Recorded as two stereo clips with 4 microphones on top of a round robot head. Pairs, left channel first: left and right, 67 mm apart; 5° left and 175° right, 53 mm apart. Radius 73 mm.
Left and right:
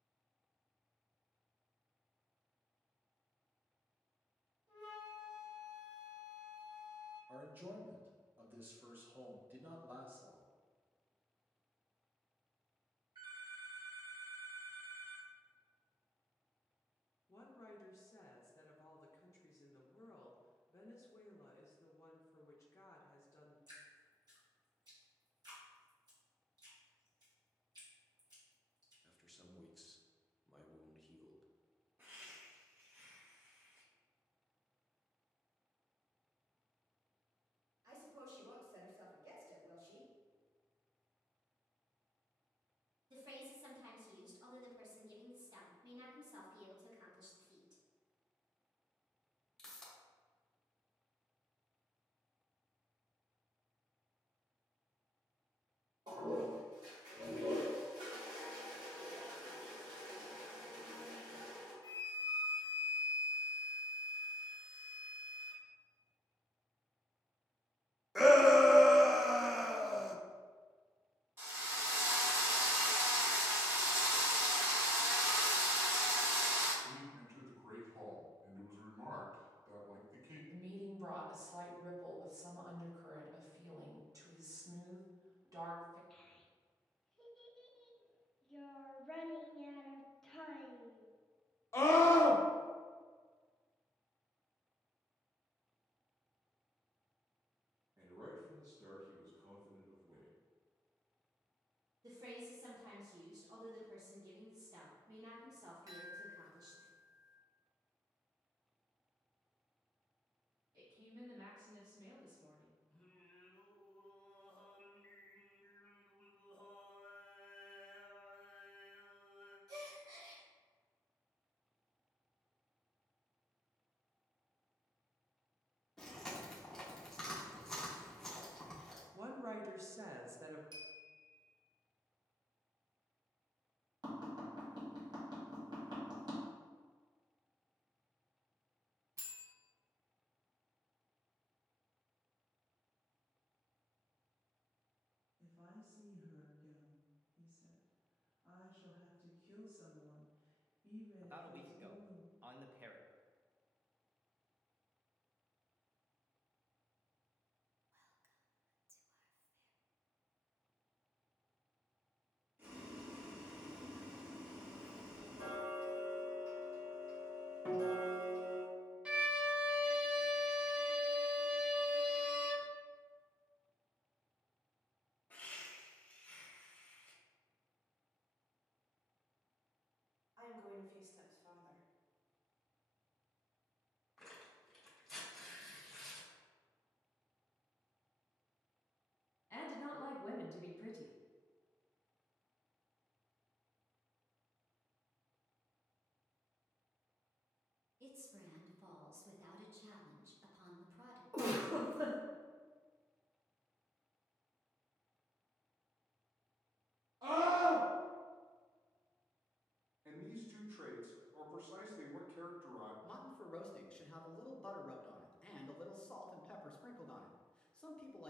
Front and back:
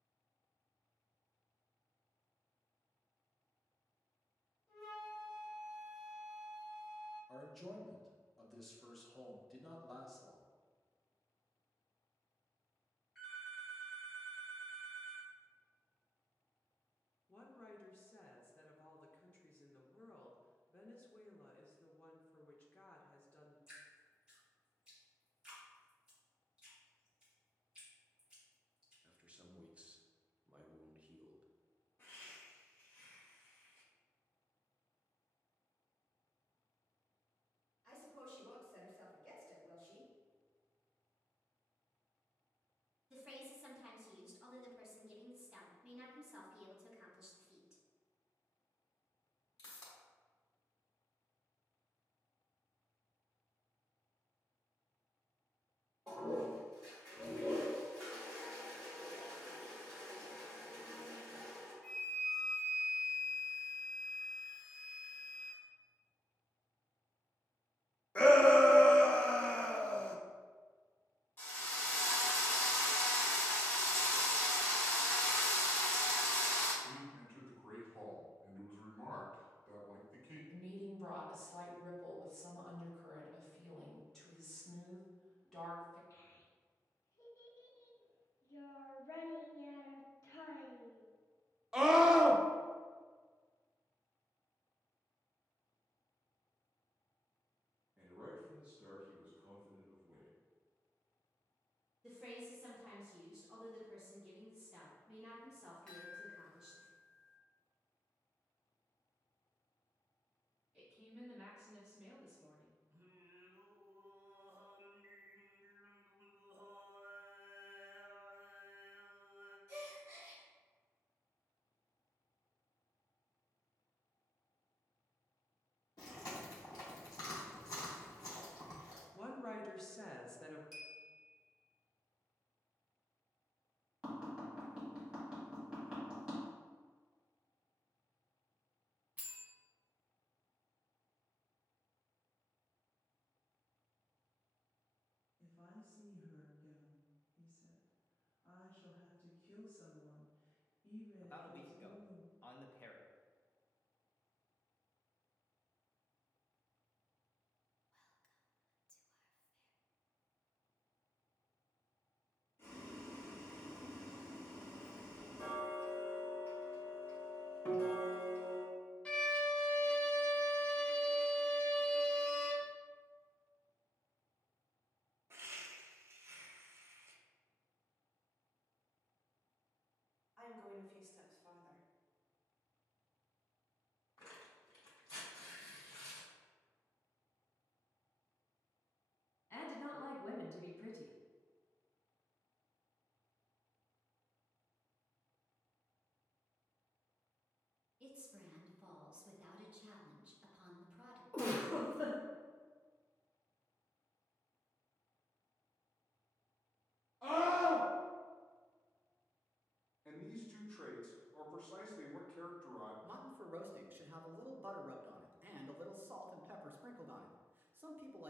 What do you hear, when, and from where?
4.7 s a flute: 80° right, 1.7 m
7.3 s a man speaking: 80° right, 0.7 m
13.2 s a phone ringing: 80° right, 1.5 m
17.3 s a woman speaking: 55° left, 0.5 m
23.7 s dripping: 100° right, 1.6 m
29.0 s a man speaking: straight behind, 0.5 m
32.0 s laughter: 35° right, 0.5 m
37.8 s a woman speaking: 70° right, 1.9 m
43.1 s a woman speaking: 90° right, 1.7 m
49.6 s a pop: 5° left, 1.0 m
56.1 s a toilet flushing: 75° right, 1.0 m
61.8 s a flute: 85° right, 0.5 m
68.2 s a shout: 5° right, 0.7 m
71.4 s a drill: 40° right, 1.3 m
76.8 s a man speaking: 60° right, 1.8 m
80.5 s a woman speaking: 75° right, 1.1 m
86.1 s a child speaking: 5° left, 0.7 m
91.7 s a scream: 110° left, 0.7 m
98.0 s a man speaking: 115° right, 1.0 m
102.0 s a woman speaking: 95° right, 0.7 m
105.9 s a chime: 65° right, 0.9 m
110.7 s a woman speaking: 90° right, 1.7 m
112.9 s singing: 160° left, 0.8 m
119.7 s a gasp: 125° right, 0.6 m
126.0 s chewing: 5° left, 0.6 m
129.1 s a woman speaking: 70° right, 0.6 m
130.7 s a clink: 85° right, 0.7 m
134.0 s tapping: 95° right, 1.3 m
139.2 s a bell: 115° right, 1.0 m
145.4 s a woman speaking: 45° right, 1.7 m
151.2 s a man speaking: 35° right, 0.5 m
157.9 s whispering: 60° right, 0.6 m
162.6 s boiling: 30° right, 1.5 m
165.4 s ticking: 55° right, 1.3 m
167.7 s a guitar: 35° right, 1.1 m
169.1 s a violin: 35° right, 0.5 m
175.3 s laughter: 155° left, 0.7 m
180.4 s a woman speaking: 80° right, 1.7 m
184.2 s tearing paper: straight ahead, 1.0 m
189.5 s a woman speaking: 35° left, 1.2 m
198.0 s a woman speaking: 120° right, 1.0 m
201.3 s a giggle: 55° right, 1.2 m
207.2 s a scream: 75° right, 0.7 m
210.1 s a man speaking: 45° right, 1.2 m
213.0 s a man speaking: 155° left, 0.6 m